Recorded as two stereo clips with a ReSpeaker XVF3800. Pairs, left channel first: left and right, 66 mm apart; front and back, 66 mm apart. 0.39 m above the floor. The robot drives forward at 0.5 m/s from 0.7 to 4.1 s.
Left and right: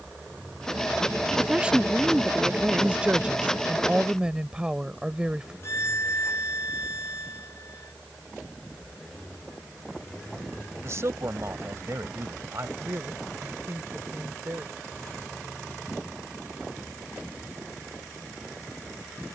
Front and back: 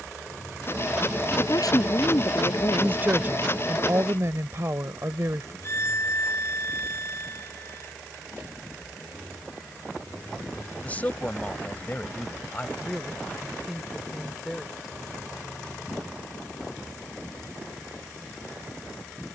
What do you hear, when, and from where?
1.4 s a woman speaking: 15° right; by 3.0 s 20° right
2.8 s a woman speaking: 145° right; by 5.5 s 160° right
5.6 s a violin: 45° left
10.8 s a man speaking: 60° right
12.8 s a woman speaking: 95° right